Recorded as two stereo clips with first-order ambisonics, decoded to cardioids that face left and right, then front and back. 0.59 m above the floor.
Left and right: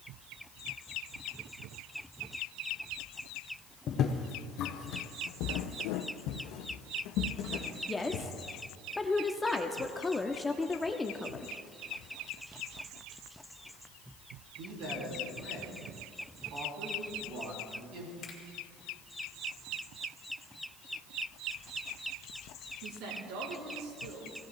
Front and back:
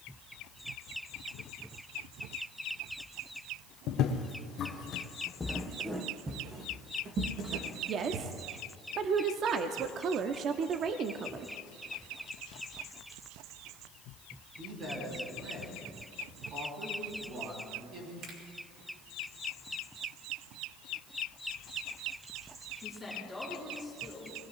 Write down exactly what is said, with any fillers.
Yes, but who decides what color shall be the reigning color? He that is red, offers water in him. He said, dog it still.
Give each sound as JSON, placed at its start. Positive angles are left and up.
{"t": 3.9, "sound": "footsteps", "azimuth_deg": 35, "distance_m": 1.9}
{"t": 7.9, "sound": "a woman speaking", "azimuth_deg": 165, "distance_m": 0.7}
{"t": 14.6, "sound": "a man speaking", "azimuth_deg": -130, "distance_m": 5.0}
{"t": 18.2, "sound": "a finger snap", "azimuth_deg": 140, "distance_m": 3.0}
{"t": 22.8, "sound": "a woman speaking", "azimuth_deg": -90, "distance_m": 6.0}